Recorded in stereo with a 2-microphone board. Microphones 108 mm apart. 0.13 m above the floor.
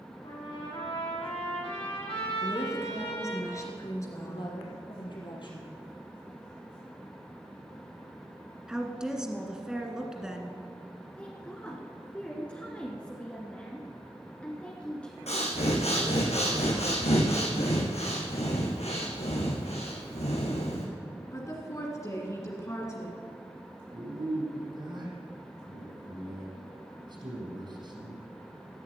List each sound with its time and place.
0.2 s a trumpet: 60° left (ahead or behind), 5.5 m
2.4 s a woman speaking: 30° left (ahead or behind), 2.5 m
4.2 s a woman speaking: 45° left (ahead or behind), 4 m
8.7 s a woman speaking: 5° right (ahead or behind), 1.5 m
11.2 s a woman speaking: 10° left (ahead or behind), 1.4 m
15.3 s breathing: 80° left, 3 m
21.3 s a woman speaking: 30° left (ahead or behind), 1.8 m
23.9 s a man speaking: 45° right (ahead or behind), 5 m